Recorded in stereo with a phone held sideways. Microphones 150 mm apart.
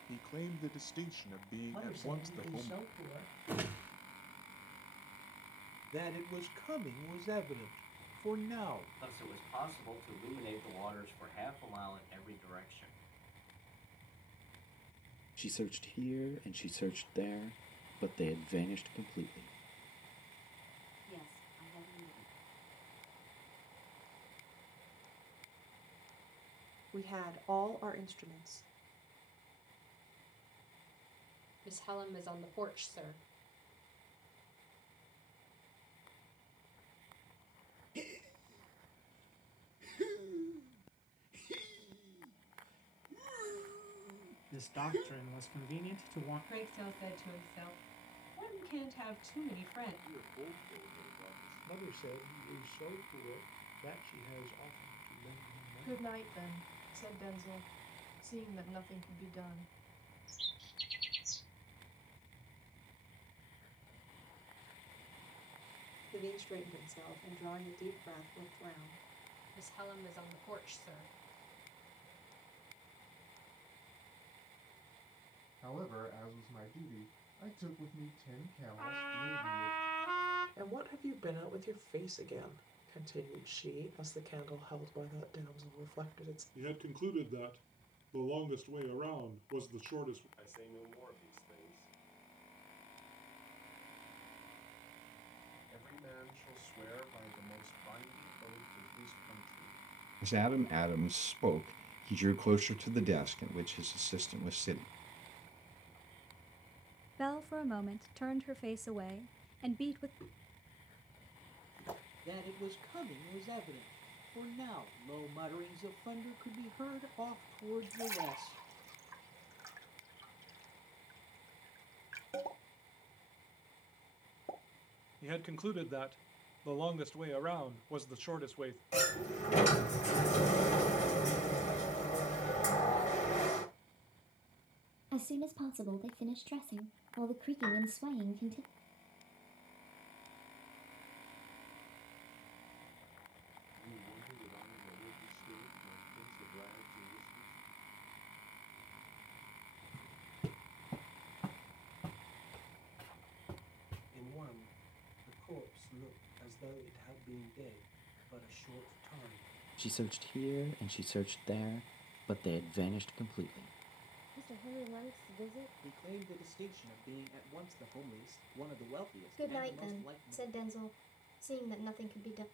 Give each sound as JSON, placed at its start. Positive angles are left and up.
{"t": 0.1, "sound": "a man speaking", "side_deg": 25, "distance_m": 0.7}
{"t": 1.7, "sound": "a man speaking", "side_deg": -5, "distance_m": 4.0}
{"t": 3.5, "sound": "a whoosh", "side_deg": -10, "distance_m": 0.8}
{"t": 5.9, "sound": "a man speaking", "side_deg": -20, "distance_m": 1.6}
{"t": 9.0, "sound": "a man speaking", "side_deg": 15, "distance_m": 4.0}
{"t": 15.4, "sound": "a man speaking", "side_deg": 65, "distance_m": 0.8}
{"t": 21.1, "sound": "a woman speaking", "side_deg": 15, "distance_m": 5.0}
{"t": 26.9, "sound": "a woman speaking", "side_deg": -25, "distance_m": 1.7}
{"t": 31.6, "sound": "a woman speaking", "side_deg": -30, "distance_m": 2.0}
{"t": 38.0, "sound": "a gasp", "side_deg": -65, "distance_m": 1.3}
{"t": 44.5, "sound": "a man speaking", "side_deg": 55, "distance_m": 1.6}
{"t": 46.5, "sound": "a woman speaking", "side_deg": 25, "distance_m": 5.0}
{"t": 50.0, "sound": "a man speaking", "side_deg": -25, "distance_m": 1.6}
{"t": 51.7, "sound": "a man speaking", "side_deg": 75, "distance_m": 1.2}
{"t": 55.8, "sound": "a woman speaking", "side_deg": 10, "distance_m": 5.0}
{"t": 60.3, "sound": "a bird", "side_deg": 0, "distance_m": 1.0}
{"t": 66.1, "sound": "a woman speaking", "side_deg": 25, "distance_m": 2.5}
{"t": 69.5, "sound": "a woman speaking", "side_deg": 0, "distance_m": 6.0}
{"t": 75.6, "sound": "a man speaking", "side_deg": -10, "distance_m": 4.0}
{"t": 78.8, "sound": "a trumpet", "side_deg": -5, "distance_m": 5.0}
{"t": 80.6, "sound": "a woman speaking", "side_deg": -25, "distance_m": 2.0}
{"t": 86.5, "sound": "a man speaking", "side_deg": -70, "distance_m": 1.5}
{"t": 90.4, "sound": "a man speaking", "side_deg": 15, "distance_m": 4.0}
{"t": 95.7, "sound": "a man speaking", "side_deg": 5, "distance_m": 3.5}
{"t": 100.2, "sound": "a man speaking", "side_deg": -50, "distance_m": 0.6}
{"t": 107.2, "sound": "a woman speaking", "side_deg": 0, "distance_m": 0.5}
{"t": 110.2, "sound": "a thud", "side_deg": 15, "distance_m": 4.0}
{"t": 112.2, "sound": "a man speaking", "side_deg": -25, "distance_m": 1.8}
{"t": 117.8, "sound": "a splash", "side_deg": -20, "distance_m": 1.4}
{"t": 122.5, "sound": "a pop", "side_deg": 75, "distance_m": 0.9}
{"t": 125.2, "sound": "a man speaking", "side_deg": -5, "distance_m": 0.9}
{"t": 128.9, "sound": "a sliding door", "side_deg": 50, "distance_m": 1.9}
{"t": 135.1, "sound": "a woman speaking", "side_deg": -35, "distance_m": 1.1}
{"t": 137.6, "sound": "a piano", "side_deg": 0, "distance_m": 5.5}
{"t": 143.8, "sound": "a man speaking", "side_deg": 25, "distance_m": 5.5}
{"t": 149.9, "sound": "footsteps", "side_deg": 30, "distance_m": 3.5}
{"t": 154.1, "sound": "a man speaking", "side_deg": 5, "distance_m": 5.0}
{"t": 159.8, "sound": "a man speaking", "side_deg": 35, "distance_m": 0.7}
{"t": 164.4, "sound": "a woman speaking", "side_deg": -30, "distance_m": 0.8}
{"t": 165.8, "sound": "a man speaking", "side_deg": -25, "distance_m": 1.3}
{"t": 169.4, "sound": "a woman speaking", "side_deg": 35, "distance_m": 1.4}